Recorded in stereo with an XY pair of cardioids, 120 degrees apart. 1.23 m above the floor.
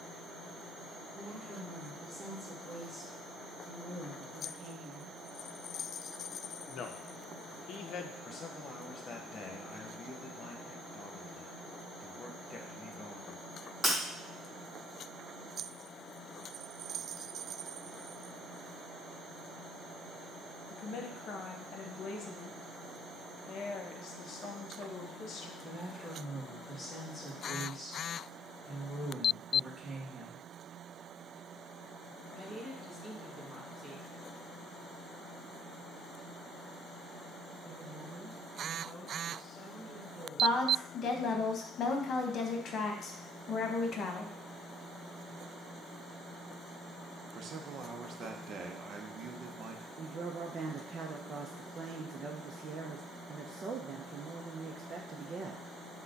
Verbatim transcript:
a sense of waste and ruin when he came here? No. He had, for several hours that day, I wielded my pick doggedly. The work kept me going. The committed crime and emblazoned it. There is the sum-total history. But after a moment, the sense of waste and ruin overcame him. I needed distinctive democracy. Bogs, dead levels, melancholy desert tracks, wherever we travel. For several hours that day, I wielded my... We drove our band of cattle across the plains and over the Sierras and have sold them for more than we expected to get.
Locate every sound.
1.1 s a woman speaking: 20° right, 1.7 m
6.7 s a man speaking: 55° left, 0.6 m
8.2 s a man speaking: 40° left, 1.0 m
13.8 s breaking glass: 15° right, 1.7 m
20.7 s a woman speaking: 60° left, 0.9 m
25.6 s a woman speaking: 5° left, 1.7 m
32.3 s a man speaking: 20° left, 1.9 m
37.6 s a woman speaking: 20° right, 2.5 m
40.4 s a woman speaking: 50° left, 1.0 m
47.4 s a man speaking: 45° right, 0.7 m
50.0 s a woman speaking: 40° right, 0.6 m